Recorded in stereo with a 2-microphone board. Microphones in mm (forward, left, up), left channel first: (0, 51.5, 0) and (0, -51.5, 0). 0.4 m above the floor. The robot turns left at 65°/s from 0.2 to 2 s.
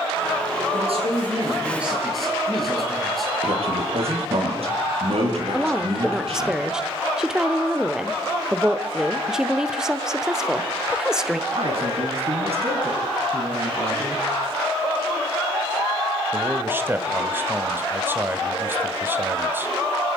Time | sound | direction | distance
0.7 | a man speaking | 100° right | 8 m
3.4 | a man speaking | 70° right (ahead or behind) | 9 m
5.5 | a woman speaking | 5° right (ahead or behind) | 1.0 m
11.5 | a man speaking | 70° right (ahead or behind) | 4.5 m
16.3 | a man speaking | 20° right (ahead or behind) | 1.7 m